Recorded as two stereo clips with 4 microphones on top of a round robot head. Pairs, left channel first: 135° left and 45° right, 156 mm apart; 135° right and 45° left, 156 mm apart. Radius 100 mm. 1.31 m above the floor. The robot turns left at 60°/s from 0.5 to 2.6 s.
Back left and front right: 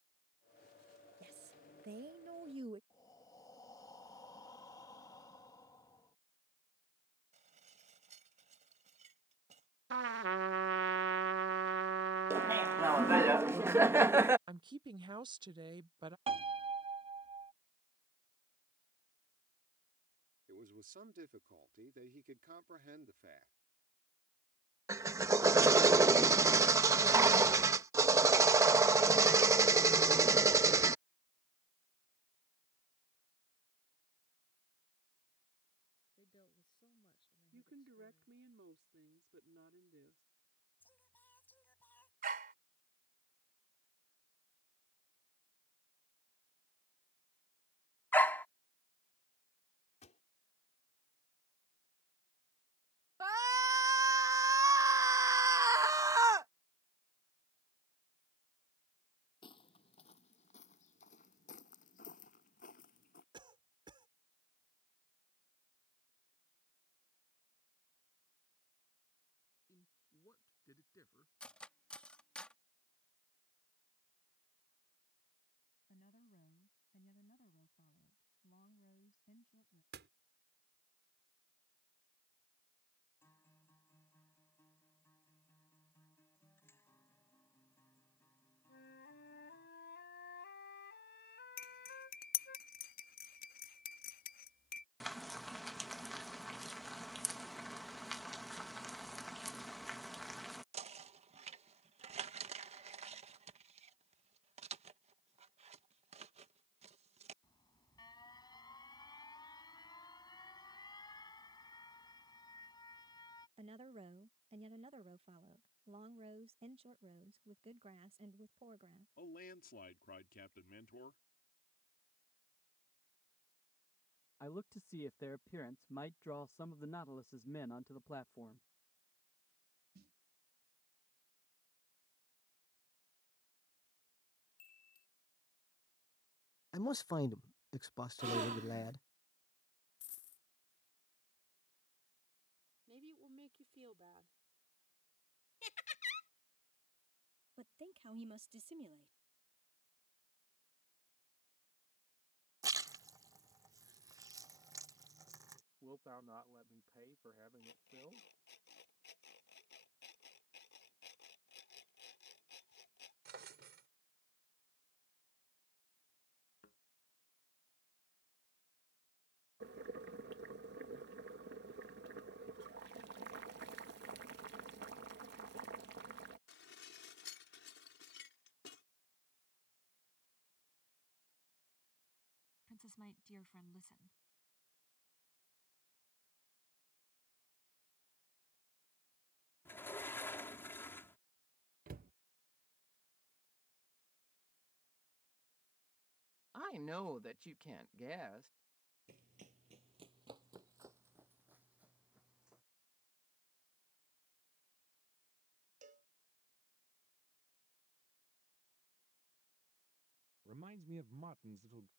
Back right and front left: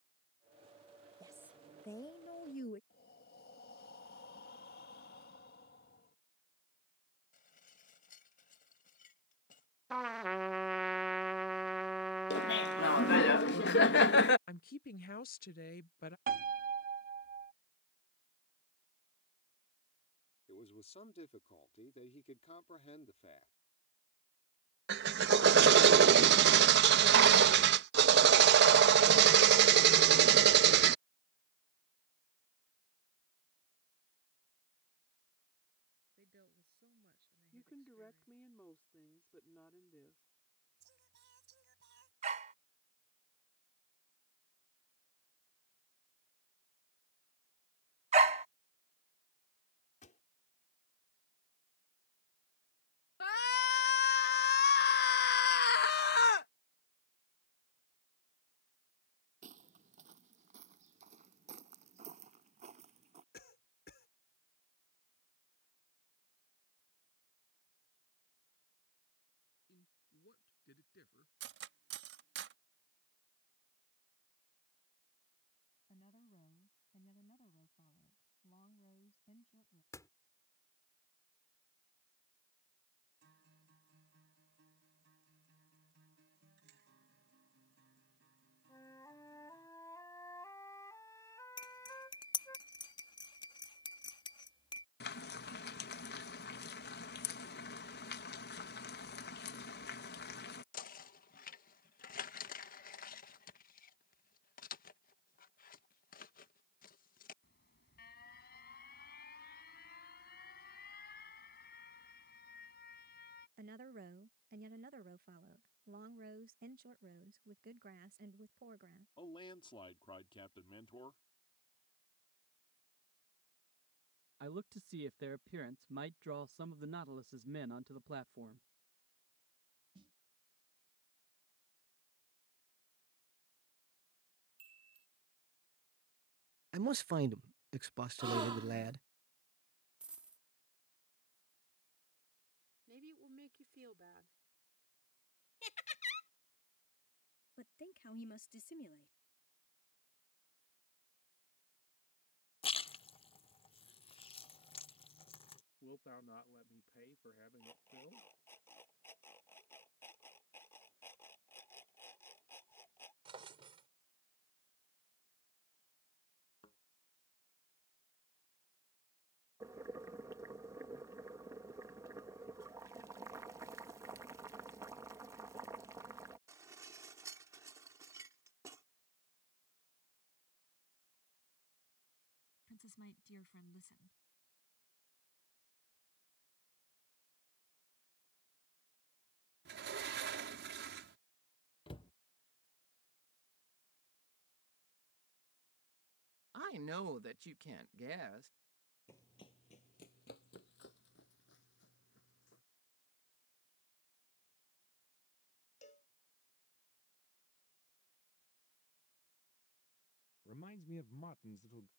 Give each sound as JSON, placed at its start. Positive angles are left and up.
{"t": 1.2, "sound": "a woman speaking", "azimuth_deg": -20}
{"t": 2.9, "sound": "breathing", "azimuth_deg": -155}
{"t": 7.3, "sound": "dishes clattering", "azimuth_deg": -95}
{"t": 9.9, "sound": "a trumpet", "azimuth_deg": -40}
{"t": 12.3, "sound": "laughter", "azimuth_deg": -120}
{"t": 14.5, "sound": "a woman speaking", "azimuth_deg": -105}
{"t": 16.3, "sound": "a piano", "azimuth_deg": 10}
{"t": 20.5, "sound": "a man speaking", "azimuth_deg": -80}
{"t": 24.9, "sound": "a drill", "azimuth_deg": 25}
{"t": 36.2, "sound": "a woman speaking", "azimuth_deg": 70}
{"t": 37.5, "sound": "a woman speaking", "azimuth_deg": -55}
{"t": 40.8, "sound": "singing", "azimuth_deg": 55}
{"t": 42.2, "sound": "a dog barking", "azimuth_deg": -5}
{"t": 48.1, "sound": "a dog barking", "azimuth_deg": 60}
{"t": 50.0, "sound": "a pop", "azimuth_deg": -175}
{"t": 53.2, "sound": "a shout", "azimuth_deg": -115}
{"t": 59.4, "sound": "footsteps", "azimuth_deg": 75}
{"t": 63.3, "sound": "a cough", "azimuth_deg": -105}
{"t": 69.7, "sound": "a man speaking", "azimuth_deg": -155}
{"t": 71.4, "sound": "cutlery clinking", "azimuth_deg": 50}
{"t": 75.9, "sound": "a woman speaking", "azimuth_deg": 175}
{"t": 79.9, "sound": "a door slam", "azimuth_deg": -60}
{"t": 83.2, "sound": "a guitar", "azimuth_deg": 60}
{"t": 88.7, "sound": "a flute", "azimuth_deg": 155}
{"t": 91.6, "sound": "cutlery clinking", "azimuth_deg": 165}
{"t": 95.0, "sound": "frying", "azimuth_deg": -135}
{"t": 100.7, "sound": "knocking", "azimuth_deg": -95}
{"t": 107.4, "sound": "an alarm", "azimuth_deg": -160}
{"t": 113.6, "sound": "a woman speaking", "azimuth_deg": 10}
{"t": 119.2, "sound": "a man speaking", "azimuth_deg": 165}
{"t": 124.4, "sound": "a man speaking", "azimuth_deg": 60}
{"t": 129.9, "sound": "a snare drum", "azimuth_deg": -15}
{"t": 134.6, "sound": "a chime", "azimuth_deg": 100}
{"t": 136.7, "sound": "a man speaking", "azimuth_deg": 65}
{"t": 138.2, "sound": "a gasp", "azimuth_deg": -10}
{"t": 140.0, "sound": "a dropped coin", "azimuth_deg": 130}
{"t": 142.9, "sound": "a woman speaking", "azimuth_deg": 10}
{"t": 145.6, "sound": "laughter", "azimuth_deg": 180}
{"t": 147.6, "sound": "a woman speaking", "azimuth_deg": -100}
{"t": 152.6, "sound": "a splash", "azimuth_deg": -105}
{"t": 155.8, "sound": "a man speaking", "azimuth_deg": -115}
{"t": 157.6, "sound": "an alarm clock", "azimuth_deg": 150}
{"t": 163.2, "sound": "a drawer", "azimuth_deg": -15}
{"t": 166.6, "sound": "a thud", "azimuth_deg": 170}
{"t": 169.6, "sound": "boiling", "azimuth_deg": -25}
{"t": 176.5, "sound": "dishes clattering", "azimuth_deg": 115}
{"t": 182.7, "sound": "a woman speaking", "azimuth_deg": -140}
{"t": 189.7, "sound": "a sliding door", "azimuth_deg": 55}
{"t": 191.9, "sound": "a cupboard door", "azimuth_deg": -75}
{"t": 196.5, "sound": "a woman speaking", "azimuth_deg": 40}
{"t": 199.1, "sound": "running footsteps", "azimuth_deg": -60}
{"t": 205.8, "sound": "a cowbell", "azimuth_deg": -85}
{"t": 210.4, "sound": "a man speaking", "azimuth_deg": -90}